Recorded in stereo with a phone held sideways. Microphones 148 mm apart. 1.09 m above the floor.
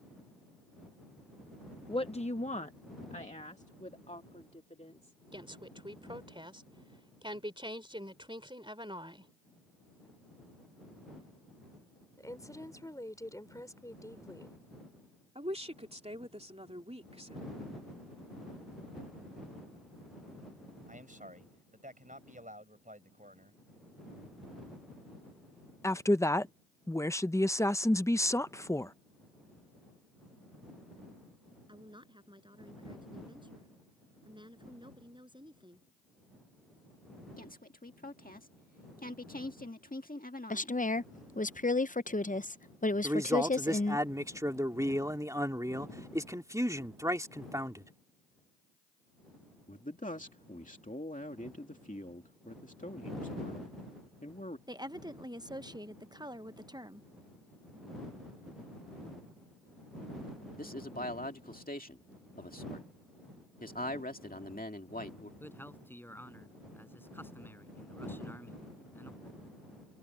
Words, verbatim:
"What do you want?" I asked with awkward diffidence. "Against which we protest, can be changed in the twinkling of an eye." The incidents related impressed me deeply. "I wish she could stay with us another week," said I. "I am sorry, but that cannot be allowed," replied the coroner. "After that, where should the assassins be sought for?" "I will not have my daughter involved in an adventure. A man of whom nobody knows anything." "Against which we protest, can be changed in the twinkling of an eye." Question Mayor was purely fortuitous, but it was the fortuitous. The result of this in... admixture of the real and the unreal is confusion thrice confounded. With the dusk, we stole out into the field where the stone heaps were, and where they evidently associated the color with the term. This is a biological station, of a sort. His eye rested on the men in white. Good health to your honor, as is customary in the Russian army.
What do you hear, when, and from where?
1.9 s a woman speaking: 35° left (ahead or behind); by 5.2 s 50° left (ahead or behind)
5.3 s a woman speaking: 35° right (ahead or behind)
12.2 s a woman speaking: 25° left (ahead or behind)
15.3 s a woman speaking: 45° right (ahead or behind)
20.9 s a man speaking: 65° right (ahead or behind)
25.8 s a woman speaking: 20° left (ahead or behind)
31.7 s a woman speaking: 35° right (ahead or behind)
37.4 s a woman speaking: 80° left
40.5 s a woman speaking: 65° left (ahead or behind)
43.0 s a man speaking: 20° right (ahead or behind)
49.7 s a man speaking: 65° left (ahead or behind)
54.7 s a woman speaking: 30° right (ahead or behind)
60.6 s a man speaking: 85° left
65.4 s a man speaking: 15° left (ahead or behind)